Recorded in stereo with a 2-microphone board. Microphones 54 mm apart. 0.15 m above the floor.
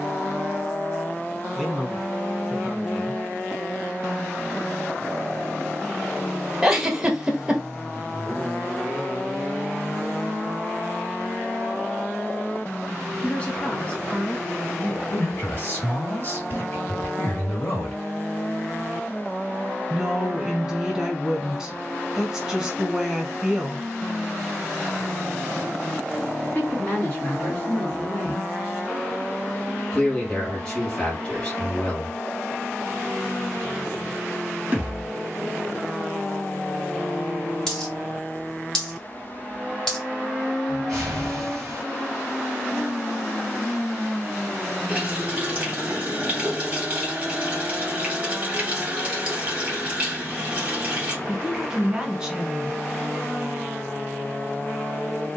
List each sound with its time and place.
1.6 s a man speaking: 15° right (ahead or behind), 1.3 m
6.6 s a giggle: 15° right (ahead or behind), 0.9 m
13.2 s a woman speaking: 20° left (ahead or behind), 1.5 m
15.1 s a man speaking: 40° left (ahead or behind), 2 m
19.9 s a woman speaking: 10° right (ahead or behind), 1.4 m
26.6 s a woman speaking: 30° left (ahead or behind), 1.7 m
29.9 s a man speaking: 15° left (ahead or behind), 1.6 m
34.7 s a thud: 30° right (ahead or behind), 2 m
37.7 s a dropped coin: 5° left (ahead or behind), 2.5 m
40.7 s a whoosh: centre (ahead or behind), 2.5 m
44.9 s a running tap: 25° right (ahead or behind), 2.5 m
51.3 s a woman speaking: 15° right (ahead or behind), 1.2 m